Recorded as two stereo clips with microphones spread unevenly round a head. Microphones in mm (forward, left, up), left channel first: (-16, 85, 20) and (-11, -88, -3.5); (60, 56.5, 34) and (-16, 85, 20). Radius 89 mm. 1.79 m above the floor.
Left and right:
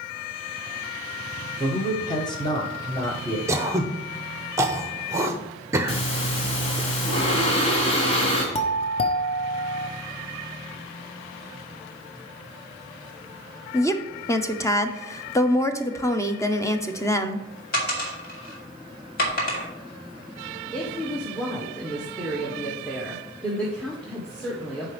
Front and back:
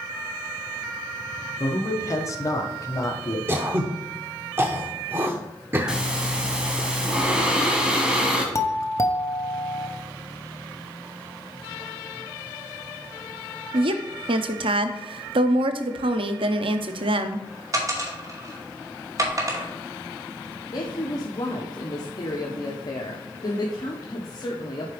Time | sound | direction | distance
1.6 | a man speaking | 25° left | 1.4 m
3.5 | throat clearing | 155° right | 0.7 m
5.9 | breathing | 70° left | 2 m
8.6 | a doorbell | 35° left | 0.7 m
13.7 | a woman speaking | 160° left | 0.6 m
17.7 | a dropped coin | 115° left | 2 m
20.7 | a woman speaking | 10° left | 1.0 m